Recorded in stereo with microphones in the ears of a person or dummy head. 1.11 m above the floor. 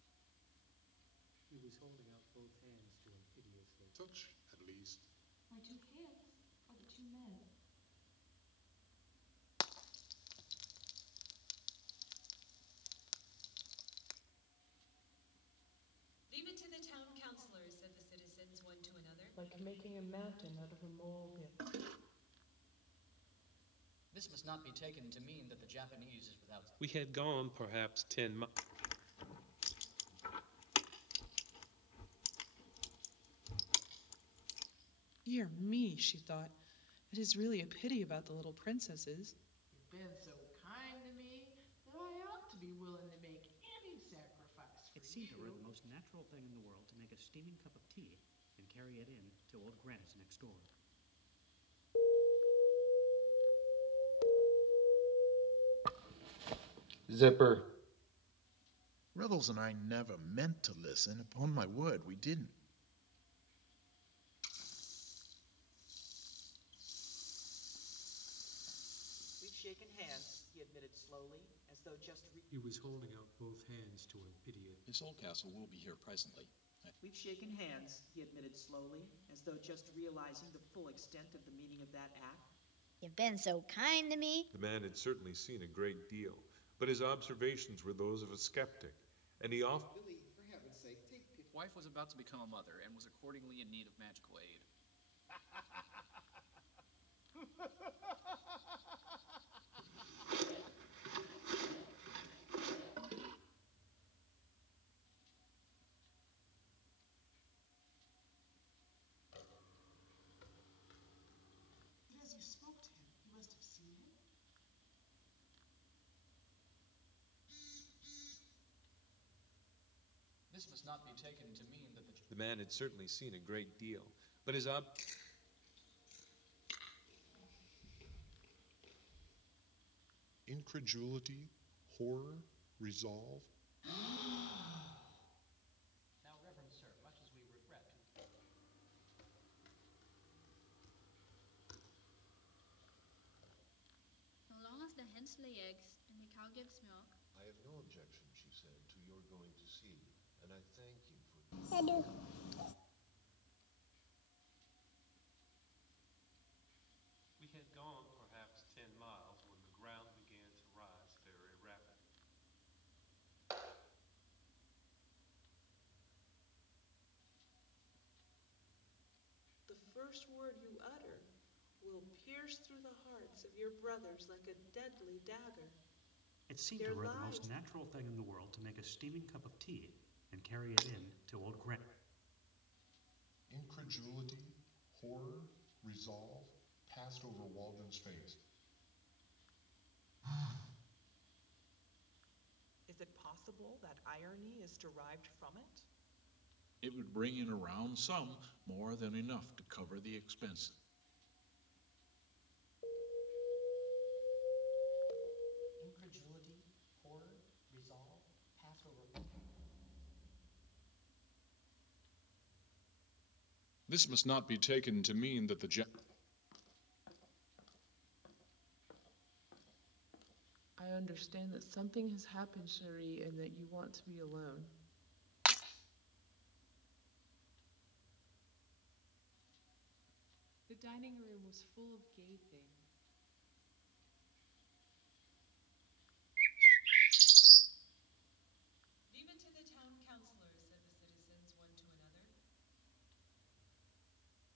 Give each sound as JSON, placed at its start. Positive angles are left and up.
{"t": 1.5, "sound": "a man speaking", "side_deg": -75, "distance_m": 2.0}
{"t": 4.0, "sound": "a man speaking", "side_deg": -80, "distance_m": 2.5}
{"t": 5.5, "sound": "a woman speaking", "side_deg": 10, "distance_m": 8.0}
{"t": 9.6, "sound": "frying", "side_deg": 25, "distance_m": 0.7}
{"t": 16.3, "sound": "a woman speaking", "side_deg": 70, "distance_m": 6.5}
{"t": 19.4, "sound": "a woman speaking", "side_deg": 20, "distance_m": 4.0}
{"t": 21.6, "sound": "a toilet flushing", "side_deg": -75, "distance_m": 1.6}
{"t": 24.1, "sound": "a man speaking", "side_deg": -45, "distance_m": 4.0}
{"t": 26.8, "sound": "a man speaking", "side_deg": -40, "distance_m": 0.7}
{"t": 28.6, "sound": "crushing", "side_deg": 30, "distance_m": 0.8}
{"t": 35.3, "sound": "a woman speaking", "side_deg": 45, "distance_m": 1.1}
{"t": 39.7, "sound": "a woman speaking", "side_deg": -5, "distance_m": 9.0}
{"t": 45.0, "sound": "a man speaking", "side_deg": -50, "distance_m": 1.8}
{"t": 52.0, "sound": "an alarm", "side_deg": 85, "distance_m": 2.0}
{"t": 55.9, "sound": "a zipper", "side_deg": -30, "distance_m": 0.5}
{"t": 59.1, "sound": "a man speaking", "side_deg": -55, "distance_m": 0.7}
{"t": 64.4, "sound": "a running tap", "side_deg": 20, "distance_m": 4.5}
{"t": 69.4, "sound": "a man speaking", "side_deg": 10, "distance_m": 3.5}
{"t": 72.5, "sound": "a man speaking", "side_deg": -70, "distance_m": 3.0}
{"t": 74.9, "sound": "a man speaking", "side_deg": 30, "distance_m": 1.4}
{"t": 77.0, "sound": "a man speaking", "side_deg": 75, "distance_m": 1.7}
{"t": 83.0, "sound": "a woman speaking", "side_deg": -45, "distance_m": 0.6}
{"t": 84.5, "sound": "a man speaking", "side_deg": -55, "distance_m": 0.9}
{"t": 89.9, "sound": "a man speaking", "side_deg": 55, "distance_m": 3.0}
{"t": 91.5, "sound": "a man speaking", "side_deg": -70, "distance_m": 1.2}
{"t": 95.3, "sound": "laughter", "side_deg": 10, "distance_m": 1.2}
{"t": 99.8, "sound": "a drawer", "side_deg": -70, "distance_m": 5.0}
{"t": 103.0, "sound": "a toilet flushing", "side_deg": -35, "distance_m": 1.5}
{"t": 109.3, "sound": "footsteps", "side_deg": 70, "distance_m": 6.0}
{"t": 112.1, "sound": "a woman speaking", "side_deg": 80, "distance_m": 10.0}
{"t": 117.5, "sound": "a phone buzzing", "side_deg": 10, "distance_m": 8.5}
{"t": 120.5, "sound": "a man speaking", "side_deg": -30, "distance_m": 7.0}
{"t": 122.3, "sound": "a man speaking", "side_deg": -20, "distance_m": 1.0}
{"t": 125.0, "sound": "chewing", "side_deg": 30, "distance_m": 9.5}
{"t": 130.5, "sound": "a man speaking", "side_deg": -40, "distance_m": 0.8}
{"t": 133.8, "sound": "a gasp", "side_deg": 80, "distance_m": 9.5}
{"t": 136.2, "sound": "a man speaking", "side_deg": -10, "distance_m": 9.0}
{"t": 138.2, "sound": "footsteps", "side_deg": 50, "distance_m": 5.5}
{"t": 144.5, "sound": "a woman speaking", "side_deg": 70, "distance_m": 2.0}
{"t": 147.3, "sound": "a man speaking", "side_deg": -20, "distance_m": 3.5}
{"t": 151.5, "sound": "a child speaking", "side_deg": 80, "distance_m": 0.7}
{"t": 157.4, "sound": "a man speaking", "side_deg": -5, "distance_m": 6.5}
{"t": 163.5, "sound": "a clap", "side_deg": -15, "distance_m": 4.5}
{"t": 169.7, "sound": "a woman speaking", "side_deg": 70, "distance_m": 3.0}
{"t": 176.5, "sound": "a man speaking", "side_deg": -70, "distance_m": 2.5}
{"t": 180.8, "sound": "breaking glass", "side_deg": -70, "distance_m": 0.6}
{"t": 183.5, "sound": "a man speaking", "side_deg": 25, "distance_m": 4.5}
{"t": 190.2, "sound": "a phone buzzing", "side_deg": -25, "distance_m": 6.0}
{"t": 192.9, "sound": "a woman speaking", "side_deg": -70, "distance_m": 1.7}
{"t": 196.8, "sound": "a man speaking", "side_deg": -65, "distance_m": 1.5}
{"t": 202.8, "sound": "an alarm", "side_deg": 50, "distance_m": 5.5}
{"t": 205.8, "sound": "a man speaking", "side_deg": 15, "distance_m": 7.5}
{"t": 209.1, "sound": "an explosion", "side_deg": -5, "distance_m": 1.0}
{"t": 213.9, "sound": "a man speaking", "side_deg": 40, "distance_m": 0.8}
{"t": 215.9, "sound": "footsteps", "side_deg": 80, "distance_m": 7.5}
{"t": 220.8, "sound": "a woman speaking", "side_deg": -80, "distance_m": 1.3}
{"t": 225.4, "sound": "breaking glass", "side_deg": -5, "distance_m": 0.6}
{"t": 230.7, "sound": "a woman speaking", "side_deg": -55, "distance_m": 1.6}
{"t": 236.4, "sound": "a bird", "side_deg": -45, "distance_m": 0.6}
{"t": 239.1, "sound": "a woman speaking", "side_deg": 75, "distance_m": 6.5}